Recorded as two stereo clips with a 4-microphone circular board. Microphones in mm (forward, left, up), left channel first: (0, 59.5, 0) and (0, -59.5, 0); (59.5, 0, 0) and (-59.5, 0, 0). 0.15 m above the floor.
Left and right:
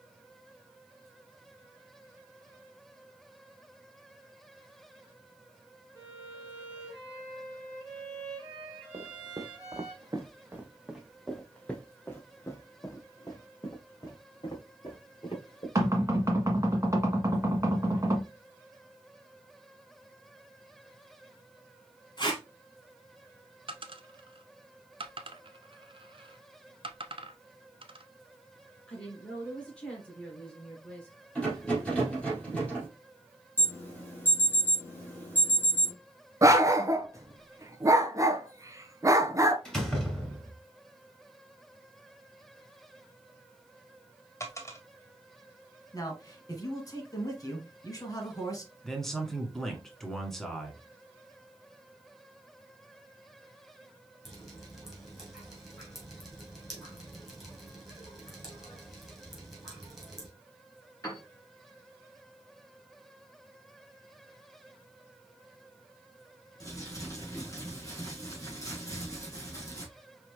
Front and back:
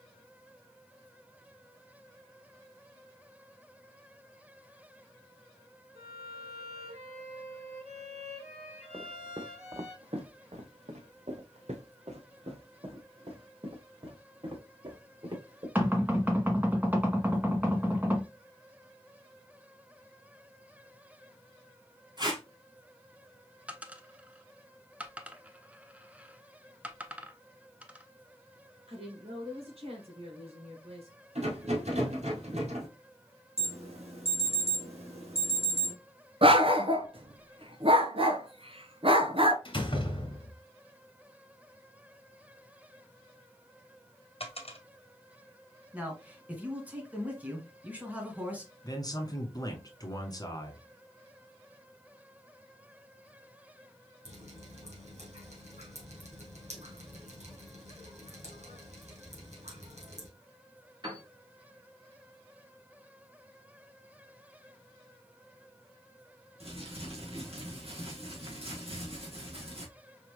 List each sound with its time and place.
6.0 s a violin: 160° left, 3.5 m
8.9 s footsteps: 125° right, 1.4 m; by 15.7 s 130° left, 3 m
15.8 s knocking: 120° right, 1.4 m
22.2 s tape being pulled: 135° left, 1.6 m
23.7 s a dropped coin: 105° right, 0.6 m
28.9 s a woman speaking: 170° left, 3 m
31.4 s a rattle: 170° left, 2.5 m
33.6 s an alarm: 165° left, 2.5 m
36.4 s a dog barking: 150° right, 0.7 m
39.6 s a door slam: 10° left, 1.6 m
44.4 s a dropped coin: 30° left, 1.7 m
45.9 s a man speaking: 115° left, 1.6 m
48.8 s a man speaking: 5° left, 1.3 m
54.2 s dripping: straight behind, 3 m
61.0 s a piano: 140° left, 2.5 m
66.6 s crumpling: 150° left, 2.5 m